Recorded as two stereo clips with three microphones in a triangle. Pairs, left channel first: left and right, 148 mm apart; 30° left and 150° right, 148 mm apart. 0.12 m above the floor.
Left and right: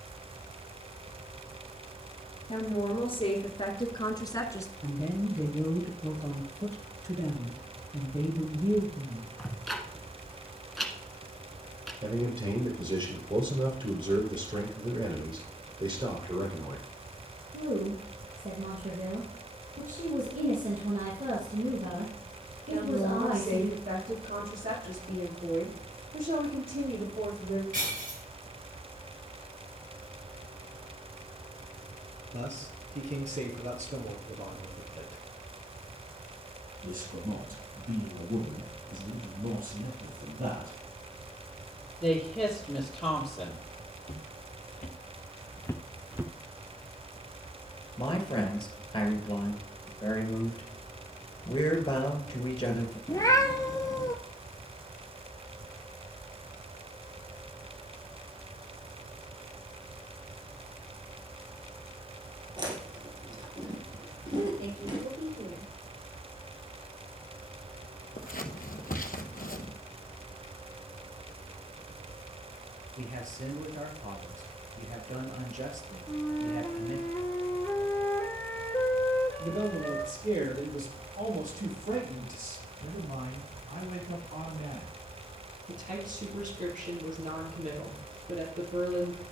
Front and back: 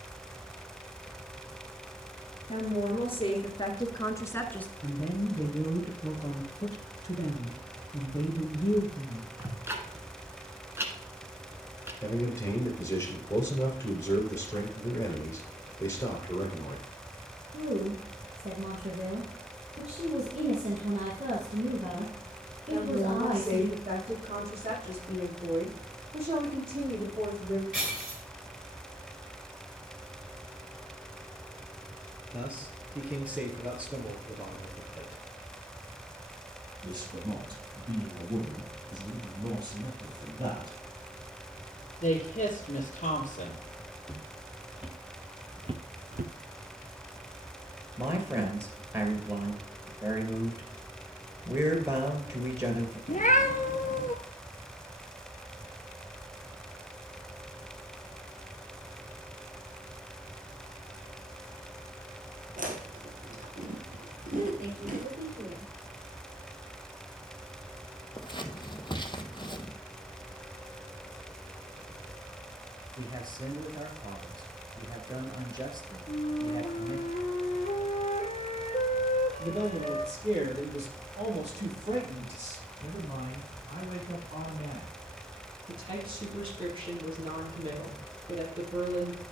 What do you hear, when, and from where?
2.5 s a woman speaking: 55° left, 2 m; by 4.7 s 95° left, 1.3 m
4.8 s a woman speaking: 30° right, 2.5 m
9.4 s ticking: straight behind, 1.5 m
12.0 s a man speaking: 40° right, 3 m
17.5 s a woman speaking: 115° right, 3.5 m
22.7 s a woman speaking: 105° right, 6 m
27.7 s breaking glass: 70° right, 5 m
32.3 s a man speaking: 70° right, 2.5 m
36.8 s a man speaking: 90° right, 3 m
42.0 s a woman speaking: straight ahead, 2.5 m
44.0 s footsteps: 115° left, 1.3 m; by 46.3 s 155° right, 0.6 m
48.0 s a man speaking: 140° left, 2.5 m
53.1 s a cat meowing: 30° left, 0.9 m
62.6 s chewing: 145° right, 2 m
64.3 s a woman speaking: 120° right, 4.5 m
68.2 s scissors: 85° left, 0.8 m
73.0 s a man speaking: 90° right, 2.5 m
76.1 s a flute: 20° left, 1.1 m
79.4 s a man speaking: 110° right, 4.5 m
82.8 s a man speaking: 120° right, 5.5 m
85.7 s a woman speaking: 100° right, 3.5 m